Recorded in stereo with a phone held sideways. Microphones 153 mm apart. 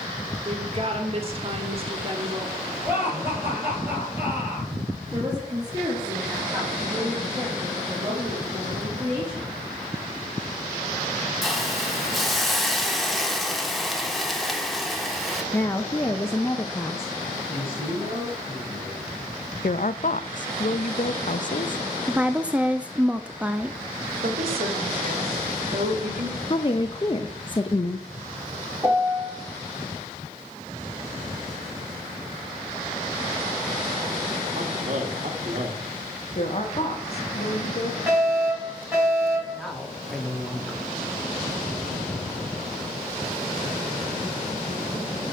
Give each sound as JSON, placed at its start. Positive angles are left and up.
{"t": 0.5, "sound": "a woman speaking", "side_deg": -40, "distance_m": 2.0}
{"t": 2.9, "sound": "laughter", "side_deg": -15, "distance_m": 5.5}
{"t": 5.1, "sound": "a woman speaking", "side_deg": -25, "distance_m": 3.0}
{"t": 11.4, "sound": "a hiss", "side_deg": 0, "distance_m": 1.3}
{"t": 15.5, "sound": "a woman speaking", "side_deg": 20, "distance_m": 0.7}
{"t": 17.5, "sound": "a man speaking", "side_deg": -45, "distance_m": 4.0}
{"t": 19.6, "sound": "a woman speaking", "side_deg": 60, "distance_m": 0.6}
{"t": 22.1, "sound": "a woman speaking", "side_deg": -10, "distance_m": 0.5}
{"t": 24.2, "sound": "a woman speaking", "side_deg": -70, "distance_m": 2.5}
{"t": 26.5, "sound": "a woman speaking", "side_deg": 30, "distance_m": 0.6}
{"t": 28.8, "sound": "a piano", "side_deg": -15, "distance_m": 2.0}
{"t": 34.5, "sound": "a man speaking", "side_deg": -55, "distance_m": 1.9}
{"t": 36.4, "sound": "a woman speaking", "side_deg": 45, "distance_m": 1.9}
{"t": 38.1, "sound": "a fire alarm", "side_deg": -15, "distance_m": 5.0}
{"t": 39.5, "sound": "a man speaking", "side_deg": 0, "distance_m": 1.6}